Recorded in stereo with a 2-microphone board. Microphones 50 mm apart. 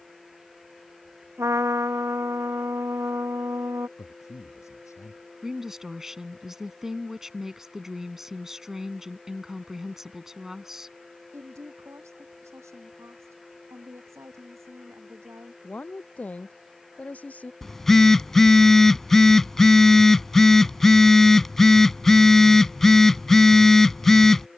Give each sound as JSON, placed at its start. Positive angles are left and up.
{"t": 1.4, "sound": "a trumpet", "side_deg": -70}
{"t": 4.0, "sound": "a man speaking", "side_deg": 80}
{"t": 5.4, "sound": "a woman speaking", "side_deg": -10}
{"t": 11.3, "sound": "a woman speaking", "side_deg": -70}
{"t": 15.6, "sound": "a woman speaking", "side_deg": 30}
{"t": 17.6, "sound": "a phone buzzing", "side_deg": 10}